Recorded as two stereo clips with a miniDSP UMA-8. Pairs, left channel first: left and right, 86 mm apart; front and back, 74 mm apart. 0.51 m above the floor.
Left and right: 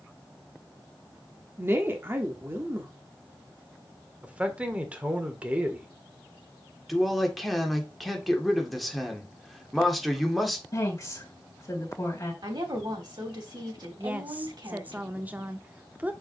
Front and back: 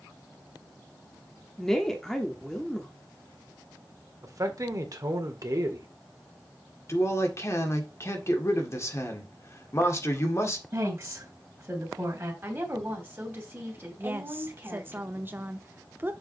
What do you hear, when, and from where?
1.6 s a woman speaking: 75° right, 1.2 m
4.2 s a man speaking: 160° right, 1.6 m
6.9 s a man speaking: straight ahead, 1.7 m
10.7 s a woman speaking: 125° left, 2 m
12.4 s a woman speaking: 120° right, 3 m
14.0 s a woman speaking: 145° right, 0.7 m